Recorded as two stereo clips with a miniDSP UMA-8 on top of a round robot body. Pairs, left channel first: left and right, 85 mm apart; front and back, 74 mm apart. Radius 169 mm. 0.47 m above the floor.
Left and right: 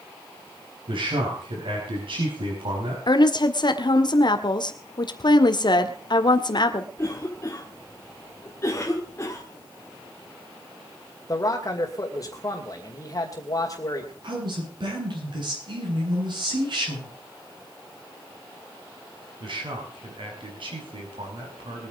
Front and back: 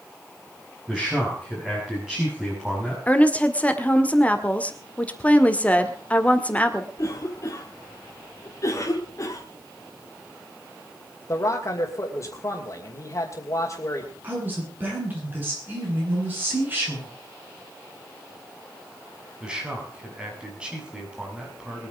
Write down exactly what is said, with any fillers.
The shock had acted chiefly upon that. Ernest had sent home some apples, which plainly said, "I want some apple." The rock underfoot was crumbling, and he had to watch where he... I was abandoned this evening on the seashore. The shock had acted chiefly upon that part of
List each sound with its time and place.
0.9 s a man speaking: 100° right, 6 m
3.1 s a woman speaking: 70° left, 2.0 m
7.0 s a cough: 35° left, 2 m
11.3 s a man speaking: 45° left, 2.5 m
14.2 s a man speaking: 120° right, 9.5 m
19.4 s a man speaking: 105° right, 6 m